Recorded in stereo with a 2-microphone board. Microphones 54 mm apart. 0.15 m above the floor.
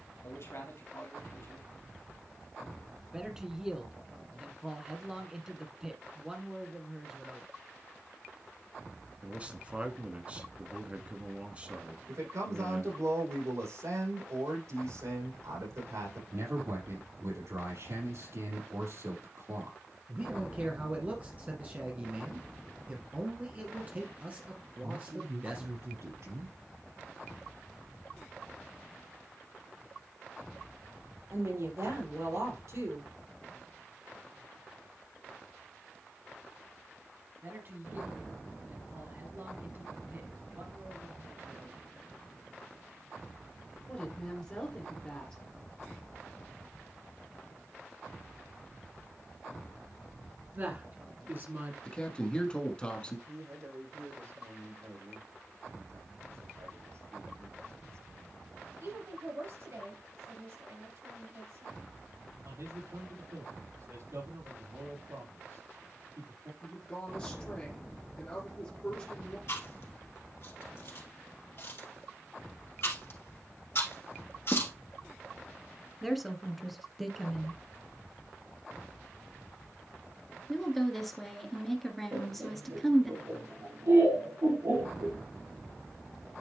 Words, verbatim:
Or which strategy? Probably which is better to yield than fall headlong into the pit. One word of hers would out. In less than five minutes, the boat had come alongside. If it comes yeah. on to blow, we will ascend or descend out of the path of never wetted with a dry chamois skin or silk cloth. We don't care how it looks, said the Shaggy Man, if only it will take us across the desert. I mean, you've done well off, too. Better to yield than fall headlong into the pit. One word of What did Mademoiselle think of that? That is my... The captain here told Thompson... You had to hear this one kind of wink sometimes and try to dispute the We don't think he'll worse today, said Mister Earl, turning towards Snow. On his return to the Philippines as governor of the Royal Province, he he had gone astray, and out of his bursting lungs... Their self-interest did come in. We will go this way and make a round so as to come back.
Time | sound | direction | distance
0.2 | a man speaking | 60° left (ahead or behind) | 3 m
3.1 | a man speaking | 10° right (ahead or behind) | 1.6 m
9.2 | a man speaking | 25° right (ahead or behind) | 1.2 m
12.1 | a man speaking | 75° right (ahead or behind) | 4.5 m
16.3 | a man speaking | 70° right (ahead or behind) | 4.5 m
20.1 | a man speaking | 30° right (ahead or behind) | 1.3 m
24.8 | a man speaking | 65° right (ahead or behind) | 3.5 m
31.3 | a woman speaking | 70° right (ahead or behind) | 4 m
37.4 | a man speaking | 40° right (ahead or behind) | 2.5 m
43.9 | a woman speaking | 15° left (ahead or behind) | 2.5 m
50.5 | a woman speaking | 40° right (ahead or behind) | 1.8 m
51.9 | a man speaking | 20° left (ahead or behind) | 1.2 m
53.3 | a man speaking | 70° right (ahead or behind) | 5.5 m
58.8 | a woman speaking | 60° right (ahead or behind) | 3.5 m
62.4 | a man speaking | 70° right (ahead or behind) | 4.5 m
66.6 | a woman speaking | 25° left (ahead or behind) | 2 m
69.5 | chewing | 50° left (ahead or behind) | 2.5 m
76.0 | a woman speaking | centre (ahead or behind) | 1.2 m
80.5 | a woman speaking | 5° left (ahead or behind) | 1.8 m
82.1 | laughter | 70° right (ahead or behind) | 4.5 m